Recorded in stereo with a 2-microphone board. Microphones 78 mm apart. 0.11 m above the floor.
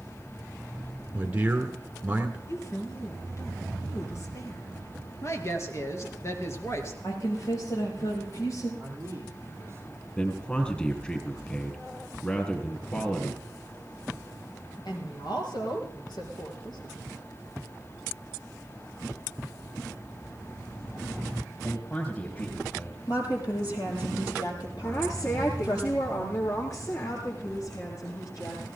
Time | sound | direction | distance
1.1 | a man speaking | 20° right (ahead or behind) | 1.3 m
2.5 | a woman speaking | 45° left (ahead or behind) | 3 m
5.2 | a woman speaking | 40° left (ahead or behind) | 2 m
7.0 | a woman speaking | 55° left (ahead or behind) | 7 m
8.8 | a man speaking | 40° right (ahead or behind) | 9.5 m
10.2 | a man speaking | 20° left (ahead or behind) | 3 m
14.8 | a woman speaking | 70° left (ahead or behind) | 5 m
21.6 | a man speaking | 25° left (ahead or behind) | 3 m
23.1 | a woman speaking | 65° left (ahead or behind) | 4 m
24.8 | a woman speaking | 60° left (ahead or behind) | 3.5 m
27.0 | a woman speaking | 65° left (ahead or behind) | 4.5 m